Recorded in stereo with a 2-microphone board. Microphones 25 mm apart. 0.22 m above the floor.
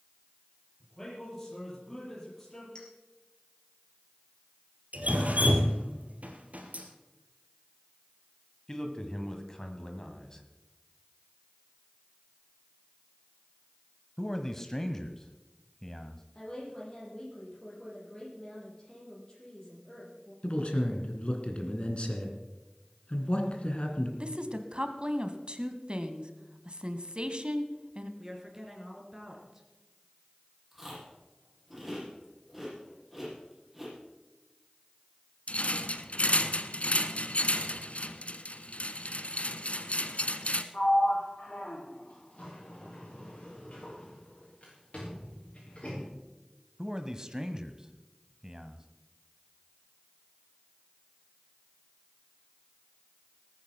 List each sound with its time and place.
0.8 s a man speaking: 20° left (ahead or behind), 7 m
2.8 s a clink: 30° left (ahead or behind), 3.5 m
4.9 s dripping: 80° right, 2 m
8.7 s a man speaking: 30° left (ahead or behind), 1.8 m
14.2 s a man speaking: 20° left (ahead or behind), 1.0 m
16.4 s a woman speaking: 30° left (ahead or behind), 7.5 m
20.4 s a man speaking: 45° left (ahead or behind), 2.5 m
24.2 s a woman speaking: 40° right (ahead or behind), 1.4 m
28.2 s a woman speaking: 15° right (ahead or behind), 3 m
30.7 s chewing: centre (ahead or behind), 7.5 m
35.5 s a rattle: 65° left (ahead or behind), 0.9 m
40.7 s a sliding door: 50° left (ahead or behind), 6.5 m
46.8 s a man speaking: 25° right (ahead or behind), 1.0 m